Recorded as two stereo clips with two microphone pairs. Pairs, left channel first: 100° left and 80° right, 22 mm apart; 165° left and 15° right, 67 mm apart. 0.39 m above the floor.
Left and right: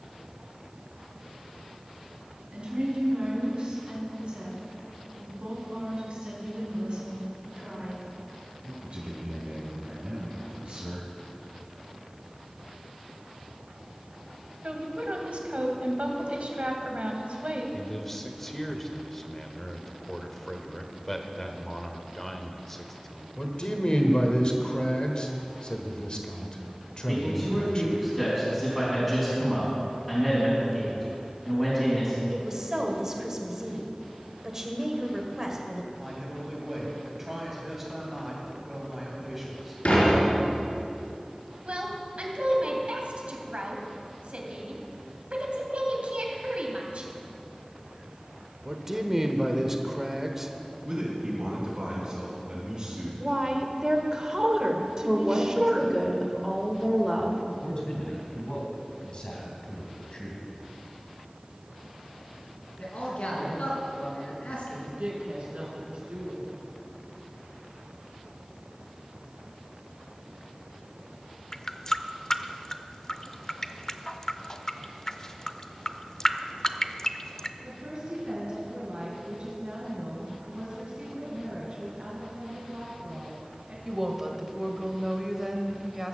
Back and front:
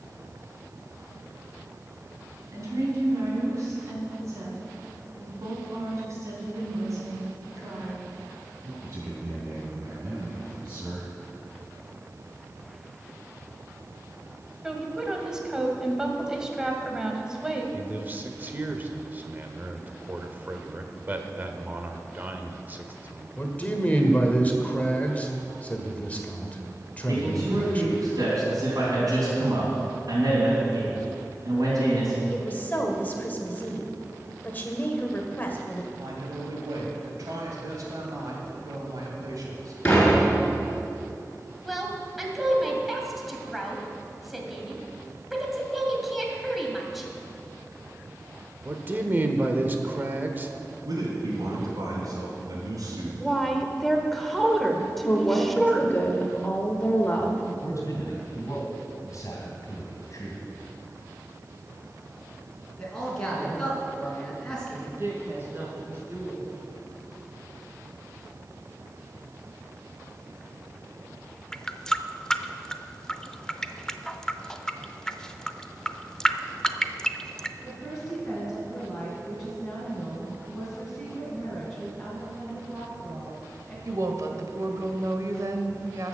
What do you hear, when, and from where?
2.5 s a woman speaking: 45° right, 3.5 m
8.6 s a man speaking: 60° right, 3.5 m
14.6 s a woman speaking: 90° right, 1.7 m
17.7 s a man speaking: 30° left, 1.1 m
23.4 s a man speaking: 115° left, 1.4 m
27.1 s a man speaking: 10° left, 3.5 m
32.3 s a woman speaking: 140° right, 1.7 m
36.0 s a man speaking: 5° right, 2.5 m
39.9 s dishes clattering: 100° left, 3.5 m
41.6 s a woman speaking: 100° right, 2.5 m
48.6 s a man speaking: 25° right, 1.0 m
50.9 s a man speaking: 35° right, 4 m
53.2 s a woman speaking: 105° right, 1.3 m
55.1 s a woman speaking: 165° right, 1.0 m
57.6 s a man speaking: 135° left, 3 m
62.8 s a man speaking: 90° left, 4 m
65.0 s a woman speaking: 65° right, 4 m
71.5 s a running tap: 105° left, 0.5 m
77.6 s a woman speaking: 105° right, 3 m
83.8 s a woman speaking: 10° right, 1.3 m